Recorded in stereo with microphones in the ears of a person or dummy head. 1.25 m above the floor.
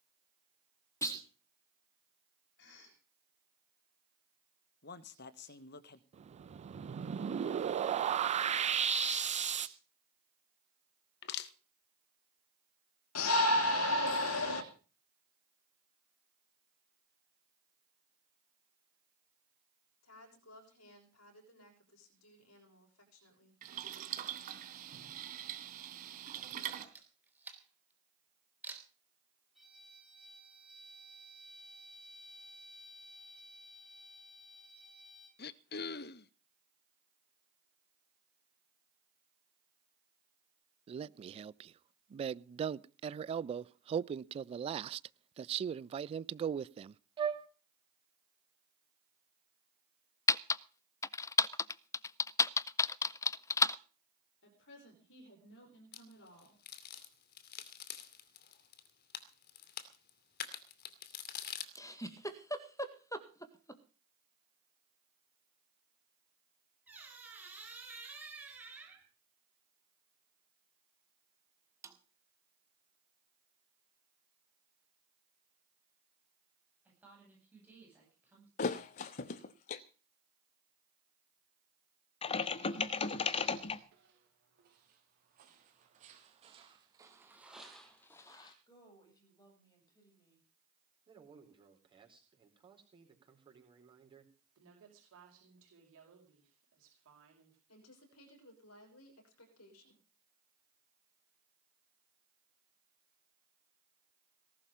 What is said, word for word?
Once that same look had... Tad's gloved hand patted the neck of the subdued animal affectionately. Let me help you, begged Dunk at her elbow, hoping till the last that she would invite him to go with them. At present, he had no income at all. I thought in a few days I could come. Go if you love me and pity me. Then a woman drove past and tossed me the comforting reminder. The nuggets flattened to a yellow leaf as fine and anticipated with lively expectation.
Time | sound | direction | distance
1.0 | a clunk | 20° left (ahead or behind) | 1.9 m
2.6 | a cough | 70° left (ahead or behind) | 7 m
4.8 | a man speaking | 55° left (ahead or behind) | 1.4 m
6.1 | a whoosh | 35° right (ahead or behind) | 0.9 m
11.2 | crushing | 55° left (ahead or behind) | 1.1 m
13.2 | a shout | 80° left | 3 m
20.0 | a woman speaking | 85° left | 6.5 m
23.6 | boiling | 45° right (ahead or behind) | 3 m
26.9 | a camera shutter | 10° right (ahead or behind) | 3.5 m
29.6 | a violin | centre (ahead or behind) | 7 m
35.4 | throat clearing | 50° left (ahead or behind) | 0.6 m
40.9 | a man speaking | 30° right (ahead or behind) | 0.7 m
47.2 | a flute | 25° right (ahead or behind) | 1.2 m
50.3 | typing on a keyboard | 15° left (ahead or behind) | 0.5 m
54.4 | a woman speaking | 70° left (ahead or behind) | 4.5 m
55.9 | a crack | 55° left (ahead or behind) | 2.5 m
61.8 | a giggle | 20° left (ahead or behind) | 1.8 m
66.9 | a squeak | 10° right (ahead or behind) | 6.5 m
71.8 | a snare drum | 15° right (ahead or behind) | 1.3 m
76.8 | a woman speaking | 10° right (ahead or behind) | 10 m
78.6 | a thud | 40° left (ahead or behind) | 0.7 m
82.2 | typing on a keyboard | 35° left (ahead or behind) | 1.0 m
83.9 | footsteps | 55° right (ahead or behind) | 6.5 m
88.7 | a woman speaking | 20° left (ahead or behind) | 7.5 m
91.1 | a man speaking | 25° right (ahead or behind) | 4 m
94.5 | a woman speaking | 75° right (ahead or behind) | 5 m
97.7 | a woman speaking | 80° left | 6 m